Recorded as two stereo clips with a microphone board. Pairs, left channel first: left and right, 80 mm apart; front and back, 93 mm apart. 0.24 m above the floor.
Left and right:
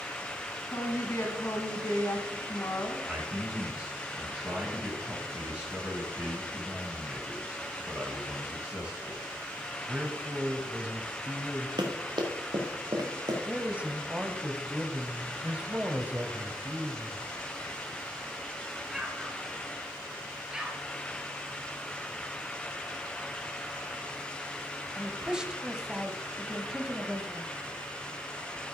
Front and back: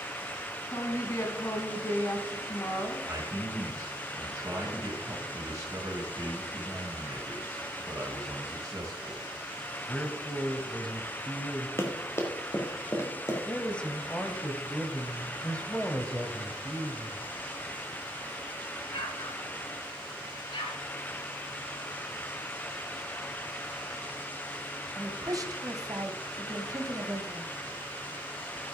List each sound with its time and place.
0.7 s a woman speaking: 50° left, 1.6 m
3.0 s a man speaking: 155° right, 1.9 m
9.9 s a man speaking: 55° right, 1.2 m
11.8 s running footsteps: 60° right, 2 m
13.4 s a man speaking: 55° right, 1.1 m
18.9 s an explosion: 10° right, 2 m
25.0 s a woman speaking: 165° right, 1.2 m